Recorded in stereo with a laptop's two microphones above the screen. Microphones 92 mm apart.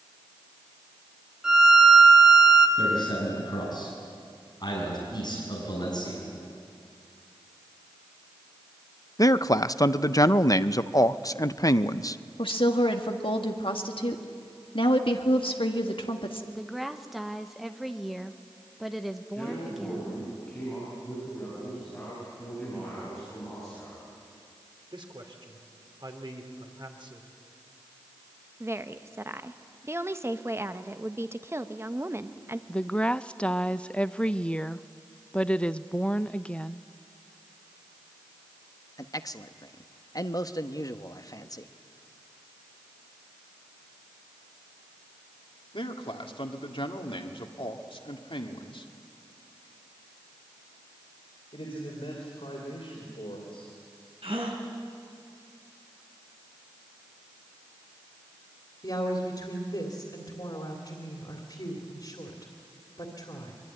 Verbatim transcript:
thirty-seven across. Island east of Valencia. They are classed under the general names of auks and penguins. For silver and for gold do prostitute. Now it behooves for you the trumpets. The grass dies every year, but it is born again. Came up with the rebels about forty miles from Moscow. This question I leave unanswered. Very, said I. The only safe way out of it would be to kill the young woman, and... The grass dies every year, but it is born again. An excellent thing, and most unusual, I fancy. They are classed under the general names of auks and penguins. It is an immense privation for us. The hours between this and tomorrow afternoon are few and short, but try.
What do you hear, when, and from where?
1.4 s a violin: 10° right (ahead or behind), 2.5 m
2.8 s a man speaking: 50° left (ahead or behind), 7 m
9.2 s a man speaking: 40° left (ahead or behind), 0.6 m
12.4 s a woman speaking: 70° left (ahead or behind), 1.8 m
16.5 s a woman speaking: centre (ahead or behind), 0.9 m
19.3 s a man speaking: 5° left (ahead or behind), 6 m
24.9 s a man speaking: 60° right (ahead or behind), 3.5 m
28.6 s a woman speaking: 30° right (ahead or behind), 1.1 m
32.7 s a woman speaking: 10° left (ahead or behind), 0.6 m
39.0 s a man speaking: 40° left (ahead or behind), 1.0 m
45.7 s a man speaking: 70° left (ahead or behind), 2 m
51.5 s a man speaking: 80° left, 4.5 m
54.2 s a gasp: 80° right, 3.5 m
58.8 s a woman speaking: 45° left (ahead or behind), 3 m